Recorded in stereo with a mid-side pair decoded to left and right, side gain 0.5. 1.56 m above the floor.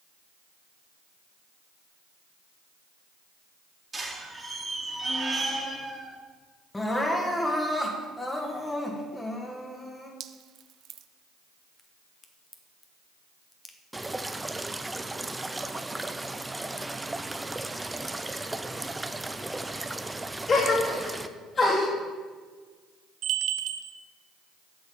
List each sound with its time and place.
3.9 s a squeak: 20° right, 2.5 m
6.7 s crying: 15° left, 2.0 m
10.2 s dripping: 60° right, 0.5 m
11.8 s a crack: 30° left, 1.3 m
13.9 s dripping: 10° right, 0.7 m
20.5 s a gasp: 40° left, 3 m
23.2 s a bell: 65° right, 0.8 m